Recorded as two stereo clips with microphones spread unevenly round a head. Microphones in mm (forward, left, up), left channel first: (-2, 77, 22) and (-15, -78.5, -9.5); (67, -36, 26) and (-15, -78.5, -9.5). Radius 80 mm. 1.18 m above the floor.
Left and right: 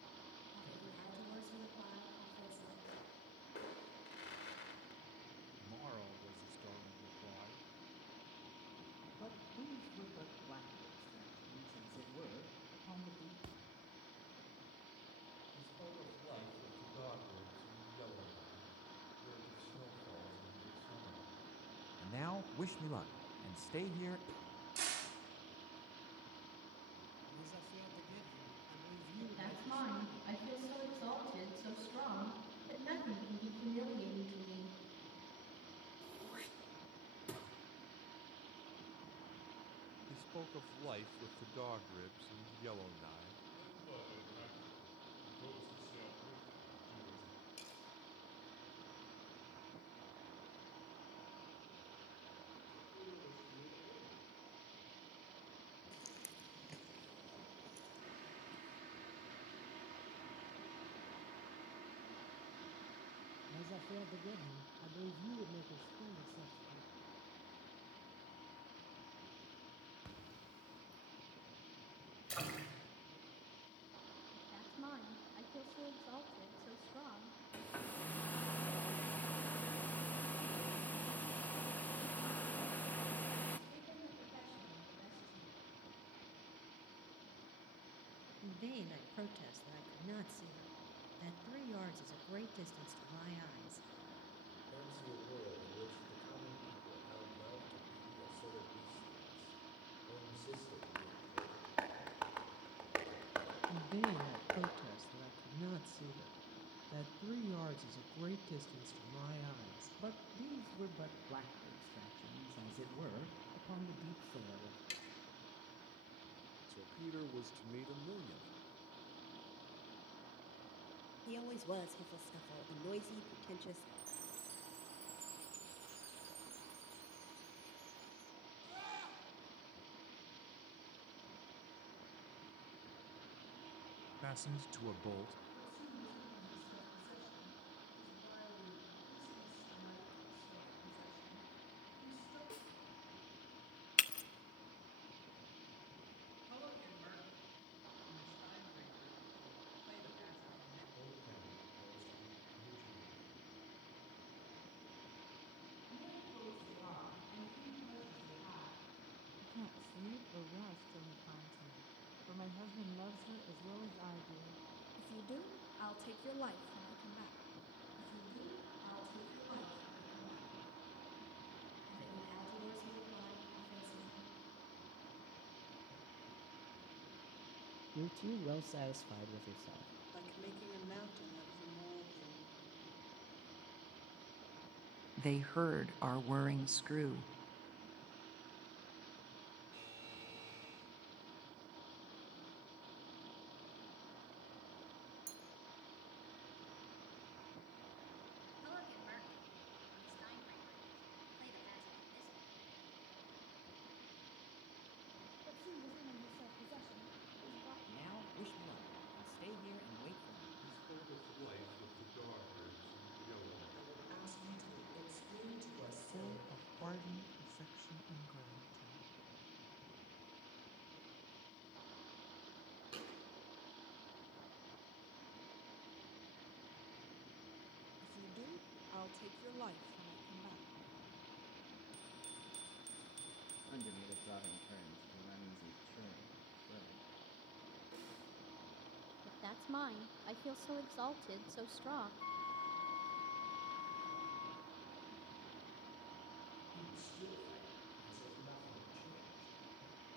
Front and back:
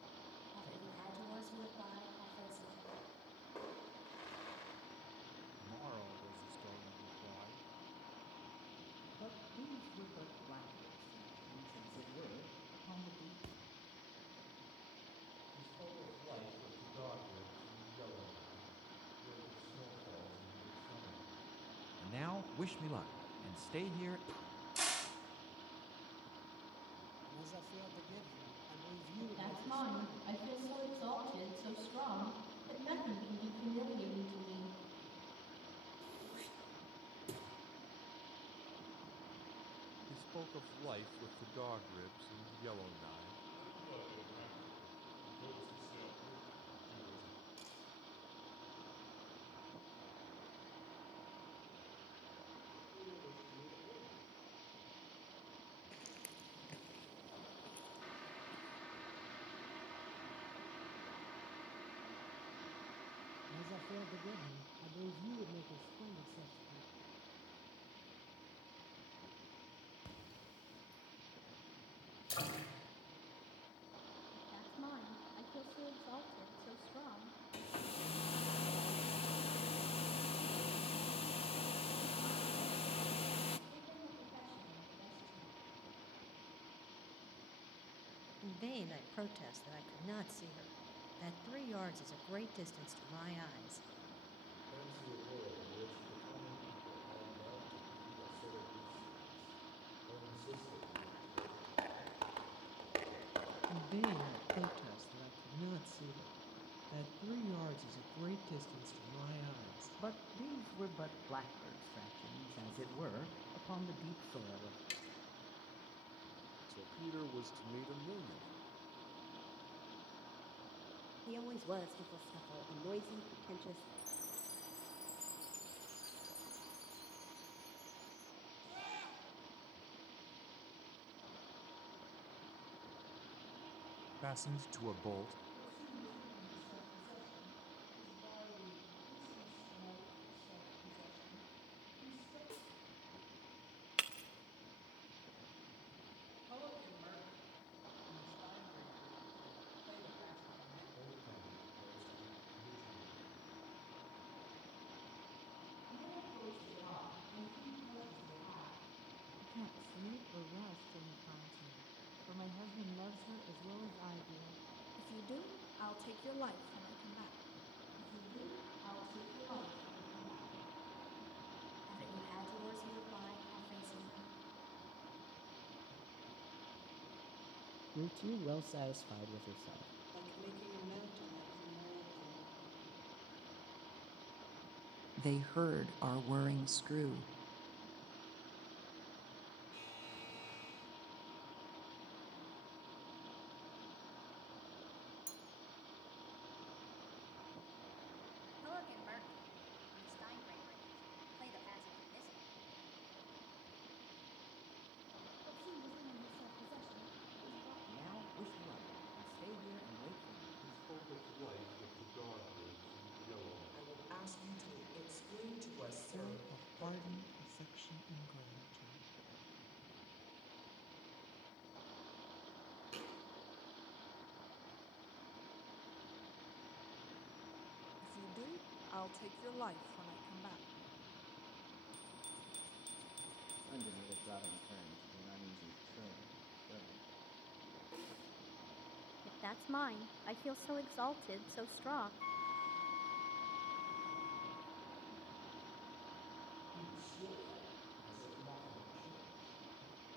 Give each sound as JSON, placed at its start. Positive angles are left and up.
{"t": 0.5, "sound": "a woman speaking", "azimuth_deg": -95, "distance_m": 7.5}
{"t": 2.8, "sound": "a pop", "azimuth_deg": 85, "distance_m": 2.0}
{"t": 5.6, "sound": "a man speaking", "azimuth_deg": -140, "distance_m": 1.0}
{"t": 9.2, "sound": "a man speaking", "azimuth_deg": 10, "distance_m": 2.0}
{"t": 13.4, "sound": "a splash", "azimuth_deg": -155, "distance_m": 1.9}
{"t": 15.6, "sound": "a man speaking", "azimuth_deg": 140, "distance_m": 6.0}
{"t": 22.0, "sound": "a man speaking", "azimuth_deg": 160, "distance_m": 0.7}
{"t": 24.3, "sound": "a crack", "azimuth_deg": -65, "distance_m": 2.5}
{"t": 27.3, "sound": "a man speaking", "azimuth_deg": -100, "distance_m": 1.3}
{"t": 29.2, "sound": "a woman speaking", "azimuth_deg": -130, "distance_m": 7.0}
{"t": 36.0, "sound": "throat clearing", "azimuth_deg": 165, "distance_m": 1.8}
{"t": 40.1, "sound": "a man speaking", "azimuth_deg": -145, "distance_m": 0.6}
{"t": 43.5, "sound": "a man speaking", "azimuth_deg": 30, "distance_m": 6.5}
{"t": 47.6, "sound": "cutlery clinking", "azimuth_deg": 130, "distance_m": 7.0}
{"t": 52.7, "sound": "a man speaking", "azimuth_deg": 90, "distance_m": 3.0}
{"t": 55.9, "sound": "footsteps", "azimuth_deg": 70, "distance_m": 1.4}
{"t": 58.0, "sound": "boiling", "azimuth_deg": -50, "distance_m": 1.7}
{"t": 63.5, "sound": "a man speaking", "azimuth_deg": -150, "distance_m": 0.8}
{"t": 70.0, "sound": "a splash", "azimuth_deg": 0, "distance_m": 5.0}
{"t": 74.3, "sound": "a woman speaking", "azimuth_deg": -10, "distance_m": 2.5}
{"t": 77.5, "sound": "a hair dryer", "azimuth_deg": 0, "distance_m": 0.8}
{"t": 83.7, "sound": "a woman speaking", "azimuth_deg": -145, "distance_m": 5.5}
{"t": 88.4, "sound": "a woman speaking", "azimuth_deg": -65, "distance_m": 1.4}
{"t": 94.7, "sound": "a man speaking", "azimuth_deg": 150, "distance_m": 4.5}
{"t": 100.5, "sound": "tapping", "azimuth_deg": -175, "distance_m": 3.0}
{"t": 103.7, "sound": "a woman speaking", "azimuth_deg": -155, "distance_m": 0.9}
{"t": 110.0, "sound": "a man speaking", "azimuth_deg": -55, "distance_m": 1.2}
{"t": 114.9, "sound": "tapping", "azimuth_deg": 35, "distance_m": 2.0}
{"t": 116.7, "sound": "a man speaking", "azimuth_deg": -130, "distance_m": 0.6}
{"t": 121.3, "sound": "a woman speaking", "azimuth_deg": 135, "distance_m": 1.2}
{"t": 124.0, "sound": "a chime", "azimuth_deg": -35, "distance_m": 0.9}
{"t": 128.6, "sound": "a scream", "azimuth_deg": -160, "distance_m": 5.0}
{"t": 134.2, "sound": "a man speaking", "azimuth_deg": -95, "distance_m": 0.6}
{"t": 135.5, "sound": "a woman speaking", "azimuth_deg": 85, "distance_m": 6.0}
{"t": 142.5, "sound": "a snare drum", "azimuth_deg": 50, "distance_m": 2.0}
{"t": 144.0, "sound": "breaking glass", "azimuth_deg": 110, "distance_m": 0.6}
{"t": 146.5, "sound": "a woman speaking", "azimuth_deg": -110, "distance_m": 6.5}
{"t": 150.9, "sound": "a man speaking", "azimuth_deg": 45, "distance_m": 6.0}
{"t": 155.9, "sound": "a woman speaking", "azimuth_deg": 20, "distance_m": 9.0}
{"t": 159.4, "sound": "a woman speaking", "azimuth_deg": -150, "distance_m": 0.8}
{"t": 165.0, "sound": "a woman speaking", "azimuth_deg": 35, "distance_m": 1.6}
{"t": 168.0, "sound": "a woman speaking", "azimuth_deg": 100, "distance_m": 7.5}
{"t": 171.9, "sound": "a woman speaking", "azimuth_deg": -65, "distance_m": 8.5}
{"t": 177.9, "sound": "a man speaking", "azimuth_deg": -135, "distance_m": 0.5}
{"t": 180.1, "sound": "a woman speaking", "azimuth_deg": 160, "distance_m": 2.5}
{"t": 185.2, "sound": "a woman speaking", "azimuth_deg": -170, "distance_m": 0.5}
{"t": 189.7, "sound": "a buzzer", "azimuth_deg": -15, "distance_m": 1.5}
{"t": 195.3, "sound": "a clink", "azimuth_deg": -75, "distance_m": 1.8}
{"t": 198.6, "sound": "a woman speaking", "azimuth_deg": -90, "distance_m": 3.0}
{"t": 205.4, "sound": "a woman speaking", "azimuth_deg": -160, "distance_m": 1.0}
{"t": 207.8, "sound": "a man speaking", "azimuth_deg": 135, "distance_m": 1.3}
{"t": 210.6, "sound": "a man speaking", "azimuth_deg": 100, "distance_m": 3.0}
{"t": 213.7, "sound": "a woman speaking", "azimuth_deg": -60, "distance_m": 5.5}
{"t": 216.1, "sound": "a woman speaking", "azimuth_deg": 5, "distance_m": 1.0}
{"t": 222.9, "sound": "a thud", "azimuth_deg": -155, "distance_m": 4.5}
{"t": 228.0, "sound": "a woman speaking", "azimuth_deg": -40, "distance_m": 0.7}
{"t": 231.9, "sound": "a bicycle bell", "azimuth_deg": 0, "distance_m": 7.0}
{"t": 233.7, "sound": "a man speaking", "azimuth_deg": 130, "distance_m": 1.1}
{"t": 237.9, "sound": "a snare drum", "azimuth_deg": -80, "distance_m": 4.5}
{"t": 239.2, "sound": "a woman speaking", "azimuth_deg": -60, "distance_m": 0.6}
{"t": 242.2, "sound": "a flute", "azimuth_deg": 20, "distance_m": 0.7}
{"t": 246.7, "sound": "a man speaking", "azimuth_deg": 110, "distance_m": 9.5}